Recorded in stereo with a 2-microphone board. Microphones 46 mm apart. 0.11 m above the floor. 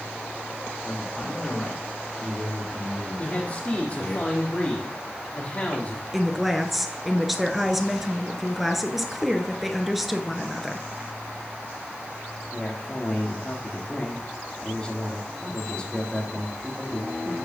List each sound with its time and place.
0.8 s a man speaking: 10° left (ahead or behind), 6.5 m; by 4.2 s 45° left (ahead or behind), 3 m
3.2 s a man speaking: 30° left (ahead or behind), 4 m
6.1 s a woman speaking: 5° right (ahead or behind), 1.4 m
12.5 s a man speaking: 20° left (ahead or behind), 4 m